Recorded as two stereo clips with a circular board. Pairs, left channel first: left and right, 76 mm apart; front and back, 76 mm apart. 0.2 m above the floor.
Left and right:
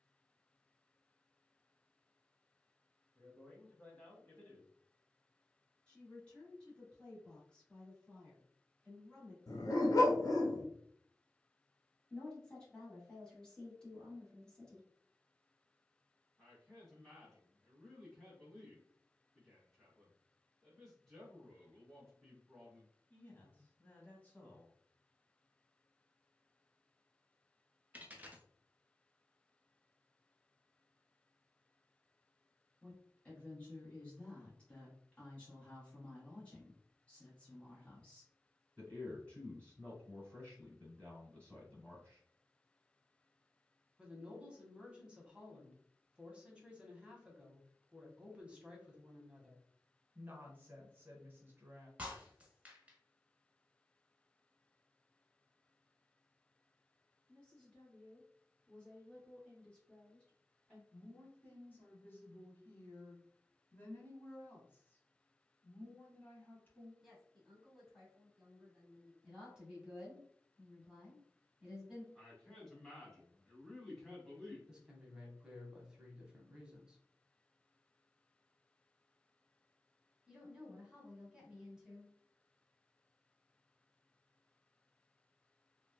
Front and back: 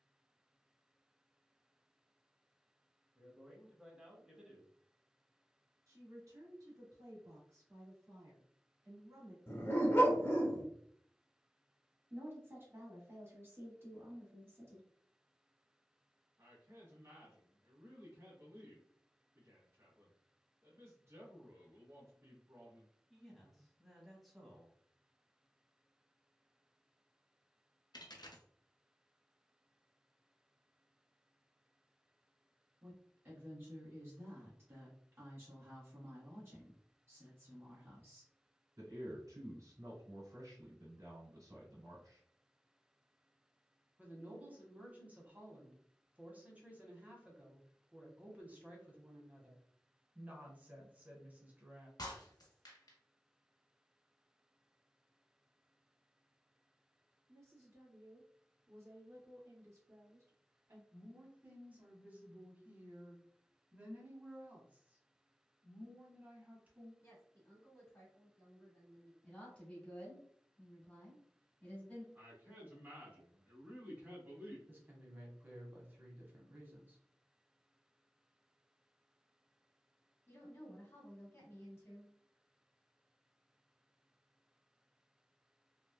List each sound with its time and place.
3.1 s a man speaking: 115° left, 1.1 m
5.9 s a woman speaking: 160° left, 1.9 m
9.5 s a dog barking: 55° left, 1.0 m
12.1 s a woman speaking: 165° left, 1.5 m
16.4 s a man speaking: 170° left, 1.1 m
23.1 s a man speaking: 90° left, 1.0 m
27.9 s a dropped coin: 20° right, 0.5 m
32.8 s a woman speaking: 155° left, 1.3 m
38.8 s a man speaking: 160° left, 2.0 m
44.0 s a woman speaking: 145° right, 1.0 m
50.1 s a woman speaking: 130° right, 1.2 m
52.0 s breaking glass: 20° right, 1.0 m
57.3 s a woman speaking: 155° left, 1.6 m
60.9 s a woman speaking: 125° left, 1.3 m
67.0 s a woman speaking: straight ahead, 1.5 m
69.2 s a woman speaking: 30° right, 1.6 m
72.2 s a man speaking: 165° left, 1.8 m
74.7 s a man speaking: 160° right, 1.1 m
80.3 s a woman speaking: 20° right, 1.3 m